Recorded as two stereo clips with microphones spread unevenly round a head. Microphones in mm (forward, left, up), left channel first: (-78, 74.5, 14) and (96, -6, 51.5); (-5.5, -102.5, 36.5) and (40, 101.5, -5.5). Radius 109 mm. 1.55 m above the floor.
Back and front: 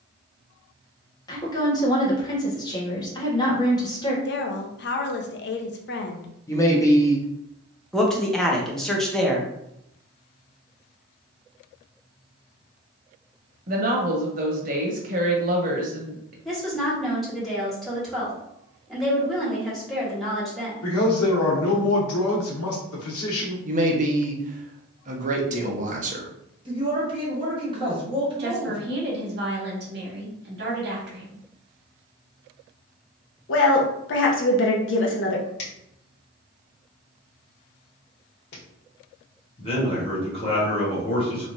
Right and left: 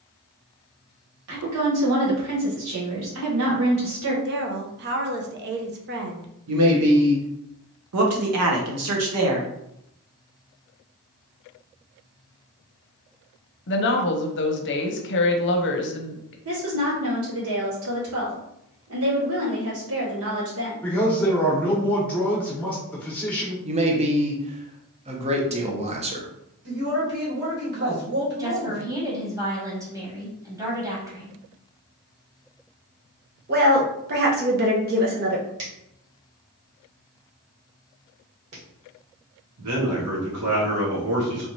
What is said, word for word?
I haven't gone to one of the princess's chambers. I have not room to stir. Daryl, powerless to aid his friend. You may be... Go up to the attic and search there. The novels of those days carried lovers and... This was not known to the Dales till the twelfth, and they would willingly have spared the knowledge then. Because there are no more drugs, must the physician... You may be a great deal wiser. The European working class won't move. Jesper handed his violin to Mary and darted after him. Well, perhaps you had better give us another... Then I heard the clatter of a horse's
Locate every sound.
1.3 s a woman speaking: 85° left, 1.5 m
4.2 s a woman speaking: 120° left, 0.6 m
6.5 s a man speaking: 80° left, 1.2 m
7.9 s a man speaking: 65° left, 1.0 m
13.7 s a woman speaking: 75° right, 0.7 m
16.4 s a woman speaking: 65° left, 1.9 m
20.8 s a man speaking: 175° left, 1.1 m
23.6 s a man speaking: 15° left, 0.7 m
26.6 s a man speaking: 40° left, 2.0 m
28.4 s a woman speaking: straight ahead, 1.4 m
33.5 s a woman speaking: 130° left, 0.9 m
35.6 s a finger snap: 120° left, 1.7 m
39.6 s a man speaking: 95° left, 1.5 m